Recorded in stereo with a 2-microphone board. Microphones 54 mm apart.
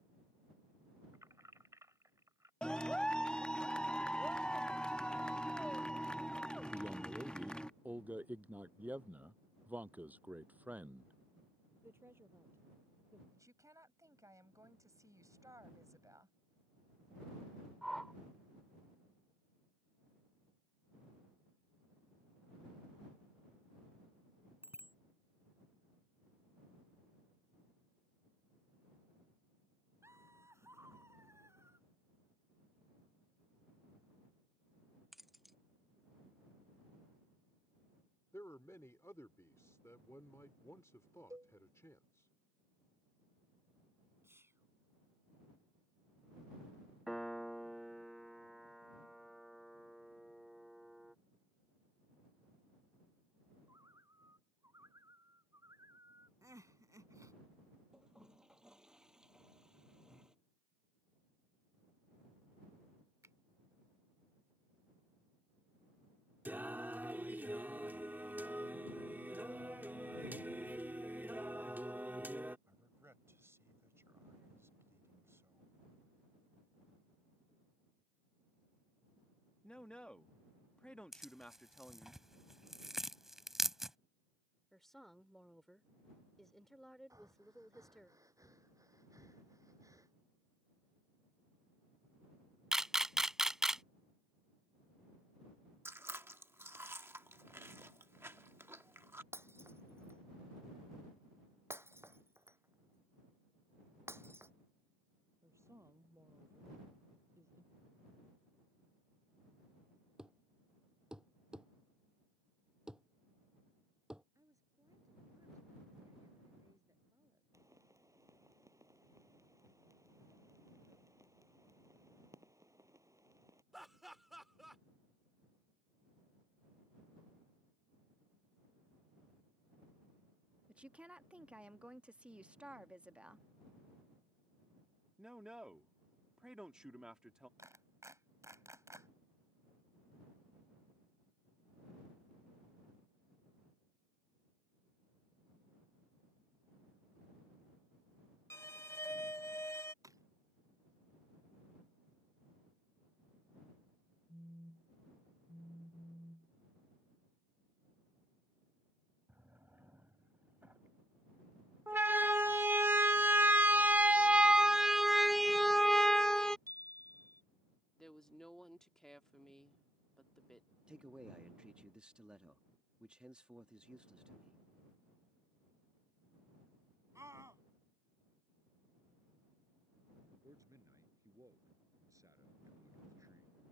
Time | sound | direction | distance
1.1 | keys jangling | 70° right (ahead or behind) | ?
2.6 | a clap | 15° left (ahead or behind) | ?
6.7 | a man speaking | 30° right (ahead or behind) | ?
11.8 | a woman speaking | 50° right (ahead or behind) | ?
13.3 | a woman speaking | 75° right (ahead or behind) | ?
17.8 | a whoosh | centre (ahead or behind) | ?
24.6 | a bicycle bell | 45° right (ahead or behind) | ?
30.0 | laughter | 50° right (ahead or behind) | ?
35.1 | keys jangling | centre (ahead or behind) | ?
38.3 | a man speaking | 65° left (ahead or behind) | ?
41.3 | a cowbell | 70° right (ahead or behind) | ?
44.2 | whispering | 50° right (ahead or behind) | ?
47.1 | a piano | centre (ahead or behind) | ?
53.7 | a bird | 80° right | ?
56.4 | crying | 75° right (ahead or behind) | ?
57.9 | a toilet flushing | 15° right (ahead or behind) | ?
63.2 | a finger snap | 65° right (ahead or behind) | ?
66.5 | singing | 35° right (ahead or behind) | ?
72.7 | a man speaking | 50° right (ahead or behind) | ?
79.6 | a man speaking | 20° left (ahead or behind) | ?
81.1 | tearing paper | 10° right (ahead or behind) | ?
84.7 | a woman speaking | 10° left (ahead or behind) | ?
87.1 | breathing | 80° right | ?
92.7 | a camera shutter | 10° right (ahead or behind) | ?
95.8 | chewing | 45° right (ahead or behind) | ?
99.3 | breaking glass | 50° right (ahead or behind) | ?
105.4 | a woman speaking | 60° right (ahead or behind) | ?
110.2 | a thud | 15° right (ahead or behind) | ?
114.3 | a woman speaking | 85° right | ?
117.5 | a pop | 70° right (ahead or behind) | ?
123.7 | laughter | centre (ahead or behind) | ?
130.7 | a woman speaking | 20° right (ahead or behind) | ?
135.2 | a man speaking | 15° right (ahead or behind) | ?
137.6 | a clap | 65° right (ahead or behind) | ?
148.5 | a violin | 60° left (ahead or behind) | ?
150.0 | breaking glass | 90° right | ?
154.3 | a phone buzzing | 10° right (ahead or behind) | ?
159.3 | a drawer | 35° right (ahead or behind) | ?
161.9 | a siren | 45° right (ahead or behind) | ?
166.7 | a chime | 75° right (ahead or behind) | ?
168.0 | a woman speaking | 10° left (ahead or behind) | ?
170.9 | a man speaking | 20° right (ahead or behind) | ?
177.2 | a scream | 60° right (ahead or behind) | ?
180.4 | a man speaking | 75° right (ahead or behind) | ?